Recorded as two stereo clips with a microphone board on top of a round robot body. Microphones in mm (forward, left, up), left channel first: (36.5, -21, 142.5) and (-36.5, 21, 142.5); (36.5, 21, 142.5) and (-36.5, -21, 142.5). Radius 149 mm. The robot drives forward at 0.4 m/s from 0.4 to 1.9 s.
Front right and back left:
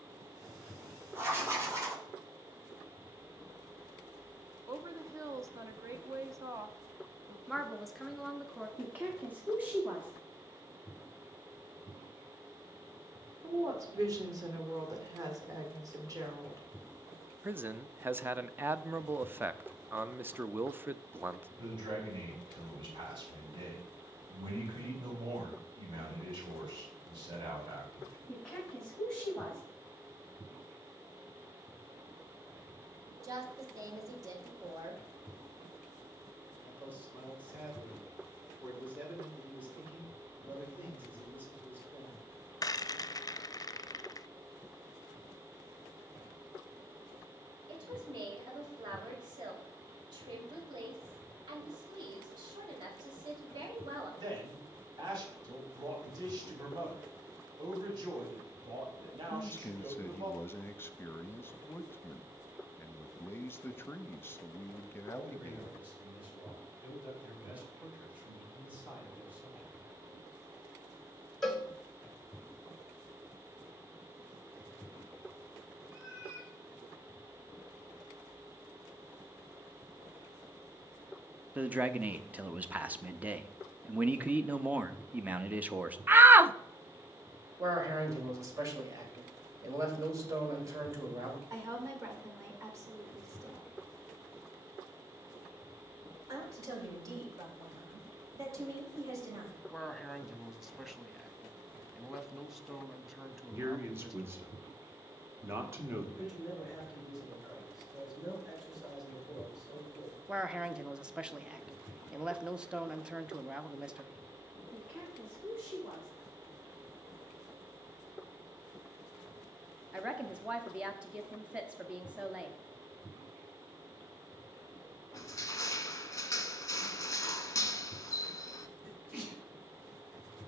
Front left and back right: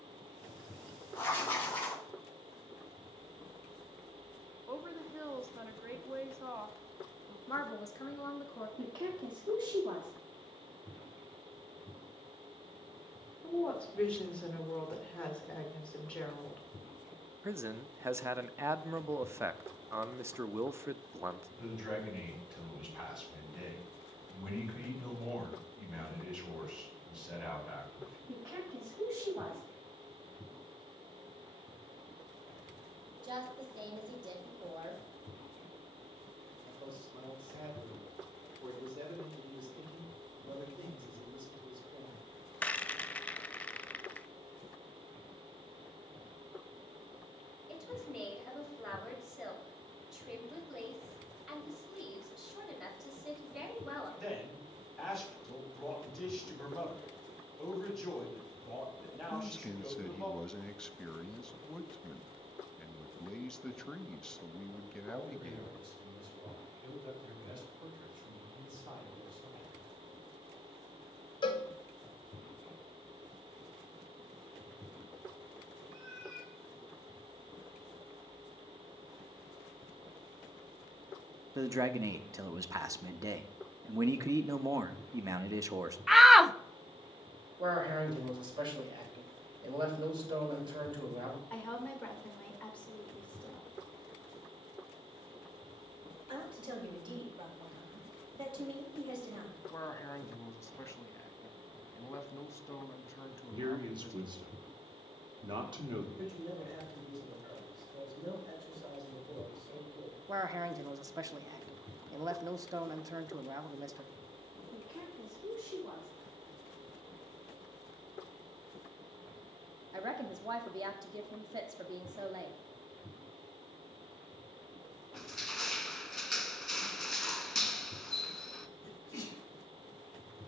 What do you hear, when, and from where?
1.1 s writing: 90° left, 2 m; by 2.0 s 100° left, 2 m
4.7 s a woman speaking: 170° left, 1.4 m
7.5 s a woman speaking: 60° left, 1.5 m
8.8 s a woman speaking: 145° right, 1.3 m
13.4 s a woman speaking: 105° left, 2.0 m
17.4 s a man speaking: 170° right, 0.6 m
21.6 s a man speaking: 130° left, 5 m
28.3 s a woman speaking: 110° right, 4 m
33.2 s a woman speaking: 165° right, 2 m
36.6 s a man speaking: 145° right, 4 m
42.6 s a rattle: 35° right, 0.6 m
47.7 s a woman speaking: 125° left, 4 m
54.2 s a man speaking: 115° left, 4 m
59.3 s a man speaking: 40° right, 0.9 m
65.1 s a man speaking: 140° right, 4.5 m
71.4 s a cowbell: 55° left, 0.6 m
75.9 s a cat meowing: 135° right, 3 m
81.5 s a man speaking: 150° right, 0.8 m
86.1 s a shout: 130° left, 0.6 m
87.6 s a man speaking: 165° right, 2.5 m
91.5 s a woman speaking: 105° left, 2.5 m
96.3 s a woman speaking: 165° right, 3.5 m
99.7 s a man speaking: 65° left, 1.3 m
103.6 s a man speaking: 155° right, 1.7 m
106.2 s a man speaking: 130° right, 5 m
110.3 s a man speaking: 140° right, 0.9 m
114.7 s a woman speaking: 150° right, 3 m
119.9 s a woman speaking: 140° right, 1.0 m
125.1 s crushing: 55° right, 1.0 m
128.8 s a sneeze: 85° left, 3.5 m